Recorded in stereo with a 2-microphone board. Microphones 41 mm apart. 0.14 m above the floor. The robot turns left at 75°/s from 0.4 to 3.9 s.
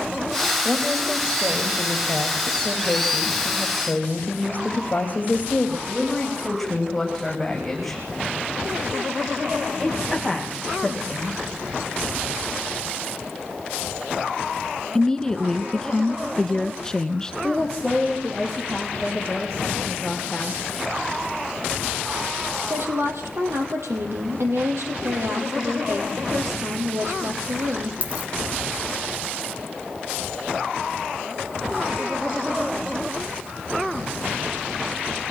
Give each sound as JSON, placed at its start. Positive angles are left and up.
{"t": 0.7, "sound": "a woman speaking", "azimuth_deg": 25, "distance_m": 4.5}
{"t": 5.9, "sound": "a woman speaking", "side_deg": 5, "distance_m": 8.0}
{"t": 9.8, "sound": "a woman speaking", "side_deg": -10, "distance_m": 8.0}
{"t": 14.9, "sound": "a woman speaking", "side_deg": 15, "distance_m": 1.4}
{"t": 17.4, "sound": "a woman speaking", "side_deg": 0, "distance_m": 4.5}
{"t": 22.7, "sound": "a woman speaking", "side_deg": -75, "distance_m": 4.5}
{"t": 28.0, "sound": "a dropped coin", "side_deg": -35, "distance_m": 3.0}